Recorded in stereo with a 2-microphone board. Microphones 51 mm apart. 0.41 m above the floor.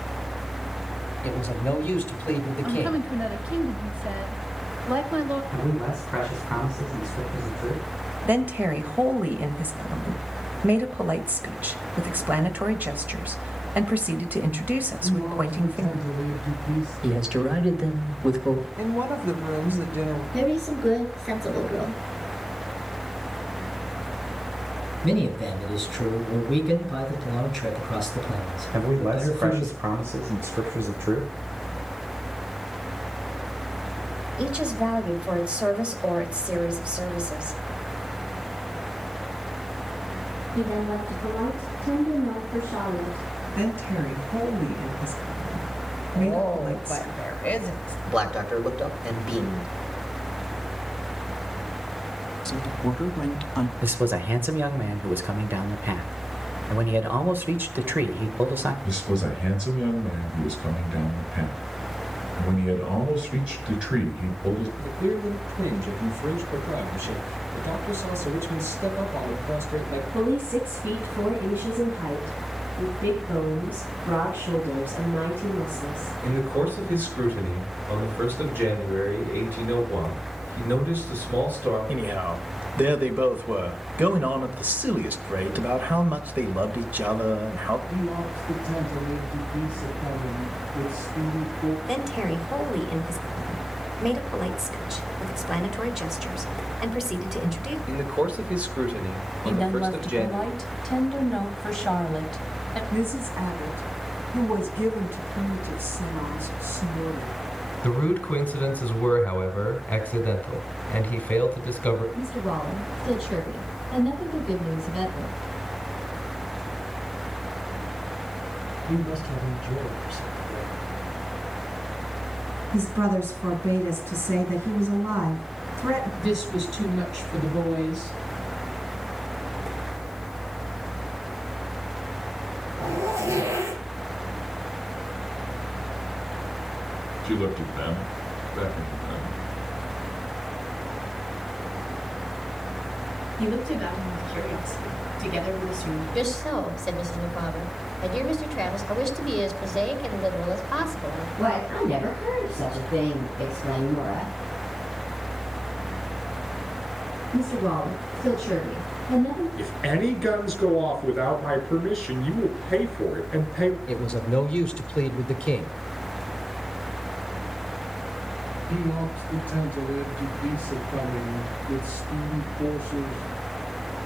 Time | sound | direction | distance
1.2 | a man speaking | 20° left (ahead or behind) | 1.9 m
2.6 | a woman speaking | 25° right (ahead or behind) | 1.9 m
5.5 | a man speaking | 10° right (ahead or behind) | 3 m
8.2 | a woman speaking | 35° right (ahead or behind) | 1.5 m
15.0 | a man speaking | 10° right (ahead or behind) | 3 m
17.0 | a man speaking | 10° right (ahead or behind) | 1.9 m
18.8 | a woman speaking | 40° right (ahead or behind) | 1.6 m
20.3 | a woman speaking | 10° right (ahead or behind) | 8.5 m
25.0 | a man speaking | 5° right (ahead or behind) | 5 m
28.7 | a man speaking | 55° right (ahead or behind) | 1.6 m
34.4 | a woman speaking | 20° right (ahead or behind) | 2.0 m
40.5 | a woman speaking | 30° right (ahead or behind) | 5.5 m
43.5 | a woman speaking | 40° right (ahead or behind) | 5 m
46.1 | a woman speaking | 25° left (ahead or behind) | 1.7 m
48.1 | a man speaking | 15° right (ahead or behind) | 2.5 m
52.5 | a woman speaking | 10° left (ahead or behind) | 1.0 m
53.8 | a man speaking | 40° right (ahead or behind) | 1.5 m
58.8 | a man speaking | 20° right (ahead or behind) | 7 m
64.8 | a man speaking | 55° right (ahead or behind) | 5 m
70.1 | a woman speaking | 35° right (ahead or behind) | 3.5 m
76.2 | a man speaking | 40° right (ahead or behind) | 6.5 m
81.9 | a man speaking | 35° right (ahead or behind) | 1.4 m
87.9 | a man speaking | 25° right (ahead or behind) | 3.5 m
91.9 | a woman speaking | 5° right (ahead or behind) | 1.8 m
97.9 | a man speaking | 25° right (ahead or behind) | 1.6 m
99.5 | a woman speaking | centre (ahead or behind) | 2.5 m
102.9 | a woman speaking | 45° right (ahead or behind) | 3 m
107.8 | a man speaking | 25° left (ahead or behind) | 2 m
112.2 | a woman speaking | 15° right (ahead or behind) | 10 m
118.9 | a man speaking | 15° right (ahead or behind) | 6.5 m
122.7 | a woman speaking | 50° right (ahead or behind) | 5.5 m
126.2 | a woman speaking | 10° right (ahead or behind) | 7 m
132.8 | a zipper | 70° right (ahead or behind) | 3 m
137.2 | a man speaking | 10° right (ahead or behind) | 6 m
143.4 | a woman speaking | 15° right (ahead or behind) | 6.5 m
146.2 | a woman speaking | 5° left (ahead or behind) | 2.0 m
151.4 | a woman speaking | 10° right (ahead or behind) | 8 m
157.3 | a woman speaking | 5° right (ahead or behind) | 5.5 m
159.6 | a man speaking | 5° right (ahead or behind) | 5.5 m
163.9 | a man speaking | 15° left (ahead or behind) | 1.6 m
168.7 | a man speaking | 30° right (ahead or behind) | 8.5 m